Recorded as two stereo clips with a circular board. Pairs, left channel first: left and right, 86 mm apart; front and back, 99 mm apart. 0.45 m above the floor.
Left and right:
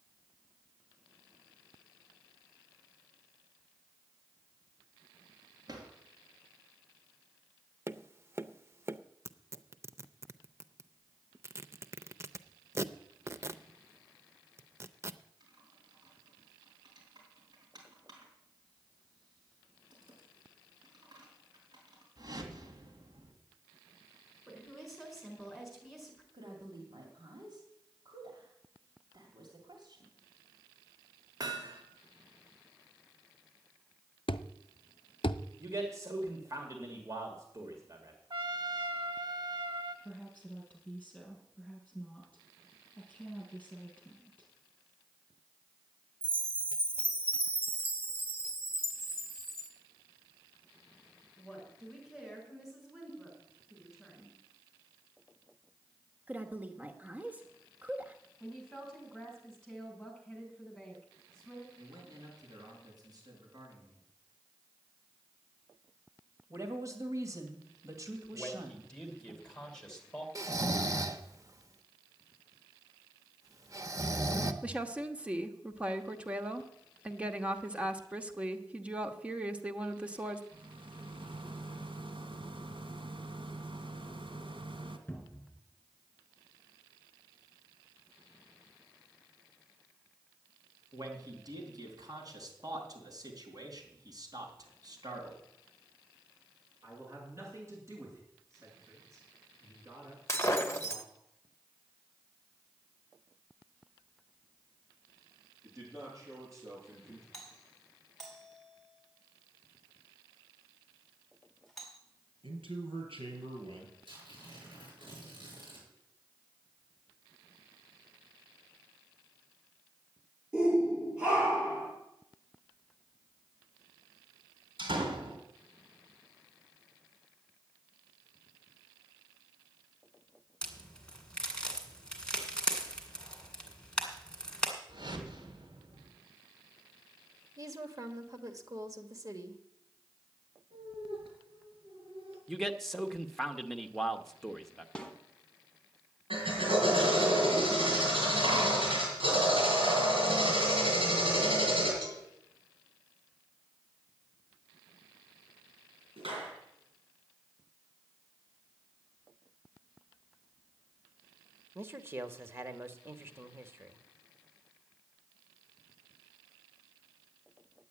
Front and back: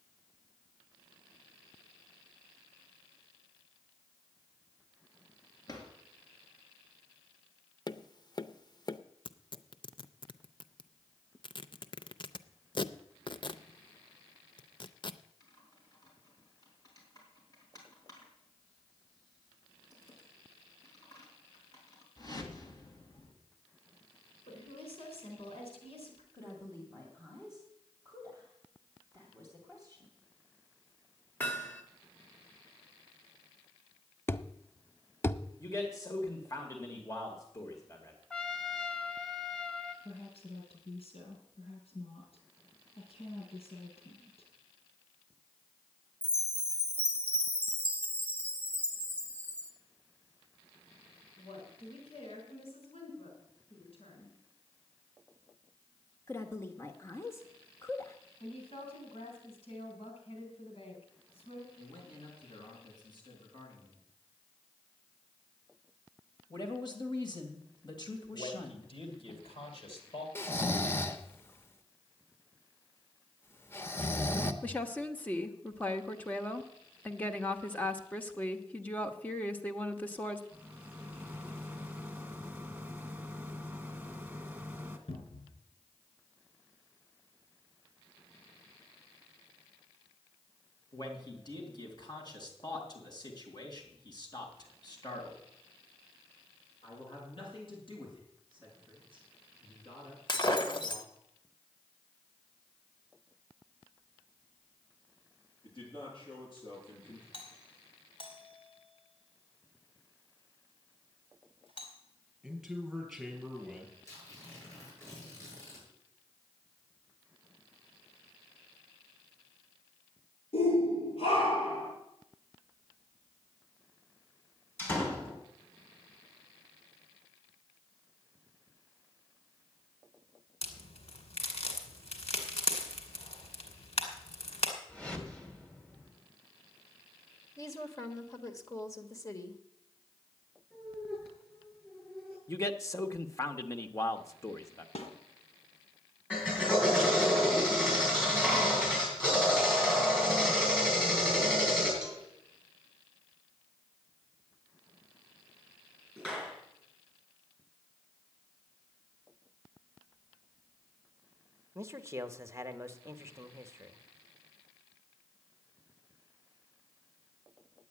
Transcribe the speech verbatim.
Simple as to be a surprise. Could I believe my eyes? Could I? That was the question. You get so confounded many wild stories about rabbits. Perhaps it ought to be so. Perhaps not. I cannot decide tonight. What do we care for Missus Winthrop? He returned. Could I believe my eyes? Could I? And he felt him grasp his tail, Buck headed for the bank. Swift. They went in up to their armpits and stood regarding him. Whatever was the reason, the truth was when shunned. He did give conscious thought. We shall soon see, replied Corchuelo, and getting off his ass briskly, he drew out furiously one of the swords. When he did give conscious thought to the situation, he stopped, startled. I will have nothing to do with it, said Fritz. He got up. It did not show itself in con- Into her chamber went. These were from the public schools of the city. You get so confounded many wild stories about it. Mister Chills has had a most interesting history.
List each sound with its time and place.
5.7 s a drawer: 50° right, 3 m
7.9 s tapping: 35° right, 0.5 m
9.2 s tearing paper: 35° right, 0.5 m
15.4 s typing on a keyboard: 50° right, 4.5 m
22.2 s a whoosh: 50° right, 2 m
24.5 s a woman speaking: straight ahead, 4.5 m
26.3 s a woman speaking: 65° right, 2.5 m
31.4 s hammering: 65° right, 1.5 m
34.3 s a thud: 65° left, 0.5 m
35.6 s a man speaking: 50° right, 2 m
38.3 s a trumpet: 80° right, 1.2 m
40.0 s a woman speaking: 15° left, 6 m
46.2 s a chime: 100° right, 1.9 m
51.4 s a woman speaking: 5° right, 6.5 m
56.3 s a woman speaking: 35° right, 1.1 m
58.4 s a woman speaking: 5° left, 4.5 m
61.8 s a man speaking: 40° right, 6 m
66.5 s a woman speaking: 40° right, 2.5 m
68.3 s a man speaking: 10° left, 2.5 m
70.3 s snoring: 60° right, 0.9 m
74.6 s a woman speaking: 40° right, 1.0 m
80.5 s a rattle: 100° right, 1.8 m
85.1 s a cupboard door: 20° left, 3 m
90.9 s a man speaking: 45° right, 3.5 m
96.8 s a man speaking: 35° right, 6.5 m
100.3 s breaking glass: 35° left, 1.1 m
105.6 s a man speaking: 35° right, 8 m
107.3 s a doorbell: 5° left, 3 m
112.4 s a man speaking: 90° right, 4.5 m
114.0 s tearing paper: 60° right, 9 m
120.5 s a shout: 15° right, 7.5 m
124.8 s a door slam: 70° right, 3 m
130.6 s a crack: 10° left, 2 m
134.9 s a whoosh: 75° right, 2 m
137.6 s a woman speaking: 50° right, 1.4 m
140.7 s laughter: 85° right, 6.5 m
142.5 s a man speaking: 5° left, 0.8 m
144.9 s a snare drum: 10° left, 1.5 m
146.3 s a drill: 80° right, 4.5 m
152.0 s a cowbell: 100° right, 1.3 m
156.2 s a clap: 80° right, 5.5 m
161.8 s a man speaking: 135° right, 0.9 m